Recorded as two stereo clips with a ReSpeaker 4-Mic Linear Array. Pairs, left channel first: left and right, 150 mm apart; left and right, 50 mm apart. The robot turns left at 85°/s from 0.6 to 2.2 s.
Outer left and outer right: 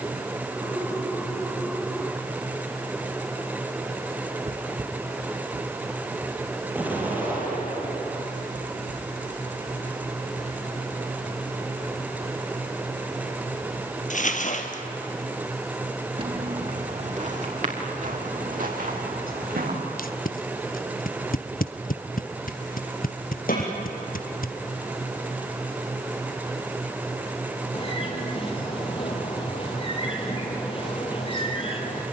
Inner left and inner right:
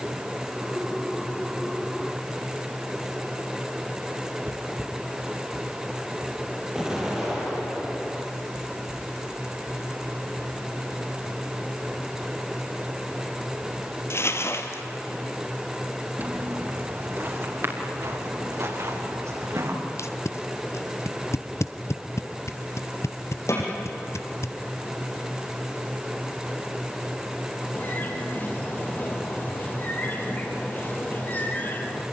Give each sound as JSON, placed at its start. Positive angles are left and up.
{"t": 4.5, "sound": "footsteps", "side_deg": -50, "distance_m": 1.0}
{"t": 6.8, "sound": "an explosion", "side_deg": -10, "distance_m": 5.5}
{"t": 8.5, "sound": "footsteps", "side_deg": -75, "distance_m": 4.0}
{"t": 14.1, "sound": "crumpling", "side_deg": 55, "distance_m": 1.9}
{"t": 16.2, "sound": "footsteps", "side_deg": -40, "distance_m": 5.0}
{"t": 20.0, "sound": "tape being pulled", "side_deg": 70, "distance_m": 1.0}
{"t": 23.5, "sound": "a snare drum", "side_deg": 70, "distance_m": 8.0}
{"t": 27.7, "sound": "a bird", "side_deg": 40, "distance_m": 3.0}